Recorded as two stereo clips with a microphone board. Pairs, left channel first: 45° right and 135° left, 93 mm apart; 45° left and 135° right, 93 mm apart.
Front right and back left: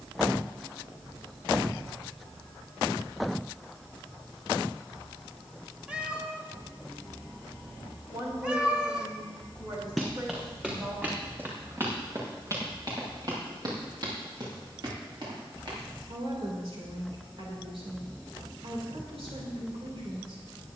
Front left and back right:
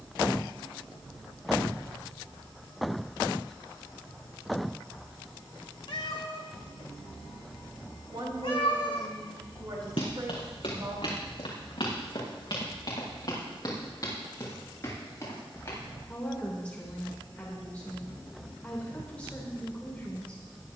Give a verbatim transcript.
However, Mister Link, added Lucian, I have come to certain conclusions.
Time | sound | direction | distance
5.9 | a cat meowing | 60° left | 1.5 m
8.1 | a woman speaking | 165° right | 6 m
10.0 | running footsteps | 50° left | 4 m
16.1 | a woman speaking | 120° left | 3 m